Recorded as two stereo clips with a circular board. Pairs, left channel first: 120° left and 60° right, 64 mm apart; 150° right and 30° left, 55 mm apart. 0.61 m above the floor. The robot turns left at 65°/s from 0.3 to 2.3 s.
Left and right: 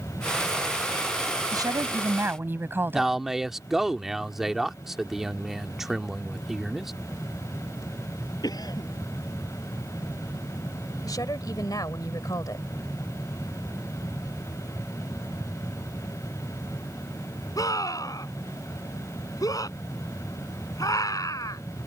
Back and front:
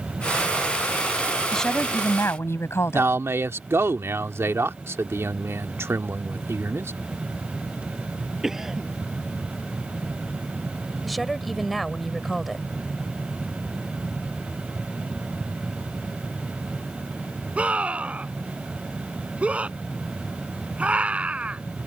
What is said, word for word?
He shuddered even now when he recalled it. Thou mayest go now, Zadok, said the young man, trembling with eagerness. He shuddered even now when he recalled it.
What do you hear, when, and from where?
1.5 s a woman speaking: 65° right; by 3.1 s 115° right
2.9 s a man speaking: 25° left
8.4 s a cough: 110° left
11.0 s a woman speaking: 120° left
17.6 s a scream: 95° left